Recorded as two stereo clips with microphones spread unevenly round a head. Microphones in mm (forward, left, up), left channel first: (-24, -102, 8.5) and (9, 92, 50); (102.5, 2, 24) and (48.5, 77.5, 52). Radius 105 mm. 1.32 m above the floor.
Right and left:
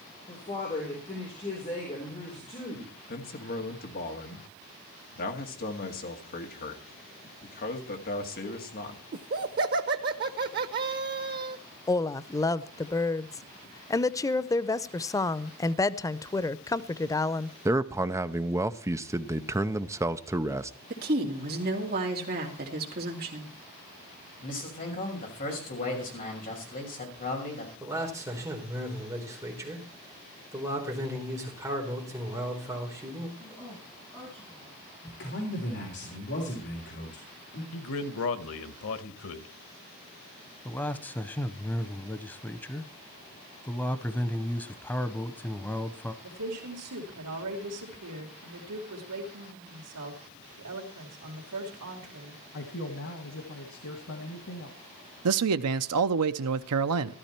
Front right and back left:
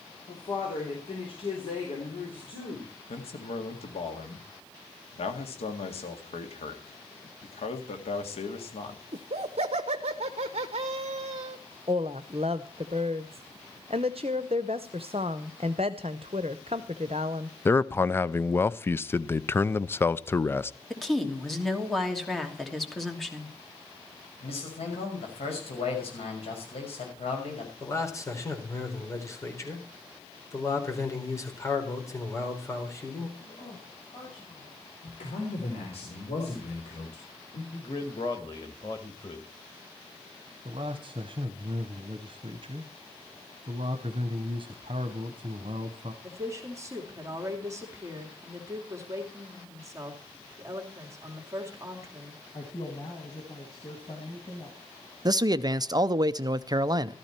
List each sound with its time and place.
0.3 s a woman speaking: 35° right, 4 m
3.1 s a man speaking: 50° right, 2 m
9.1 s laughter: 120° left, 0.6 m
11.9 s a woman speaking: 175° right, 0.5 m
17.6 s a man speaking: straight ahead, 0.6 m
20.9 s a woman speaking: 35° left, 2.5 m
24.4 s a man speaking: 50° right, 6 m
27.8 s a man speaking: 5° left, 4 m
33.4 s a woman speaking: 20° right, 8 m
35.0 s a man speaking: 65° right, 3.5 m
37.7 s a man speaking: 120° right, 1.2 m
40.6 s a man speaking: 175° right, 0.7 m
46.2 s a woman speaking: 70° left, 2.5 m
52.5 s a man speaking: 115° right, 1.9 m
55.2 s a man speaking: 70° left, 0.6 m